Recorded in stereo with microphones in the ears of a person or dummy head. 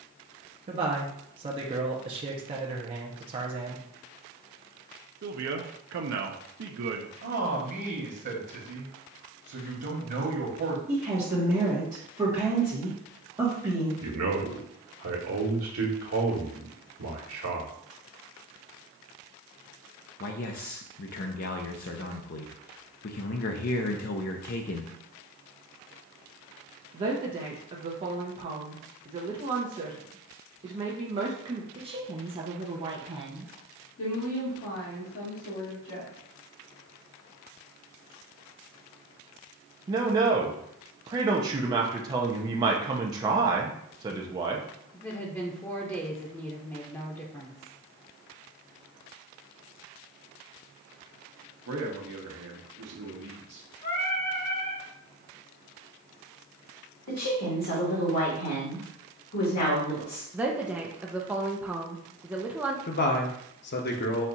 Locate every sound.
0.7 s a man speaking: 25° right (ahead or behind), 0.7 m
5.2 s a man speaking: 60° right (ahead or behind), 0.6 m
7.2 s a man speaking: 50° right (ahead or behind), 1.2 m
10.9 s a woman speaking: 20° right (ahead or behind), 1.0 m
14.0 s a man speaking: 85° right, 1.2 m
20.2 s a man speaking: 50° left (ahead or behind), 0.6 m
26.9 s a woman speaking: 30° right (ahead or behind), 0.8 m
31.8 s a woman speaking: 25° right (ahead or behind), 0.9 m
34.0 s a woman speaking: 65° left (ahead or behind), 2.0 m
39.9 s a man speaking: 20° right (ahead or behind), 0.6 m
44.9 s a woman speaking: 10° left (ahead or behind), 0.5 m
51.7 s a man speaking: 65° right (ahead or behind), 1.1 m
53.8 s singing: 75° left (ahead or behind), 2.5 m
57.1 s a woman speaking: 90° left, 1.7 m
60.3 s a woman speaking: 10° right (ahead or behind), 0.5 m
62.9 s a man speaking: 50° left (ahead or behind), 0.8 m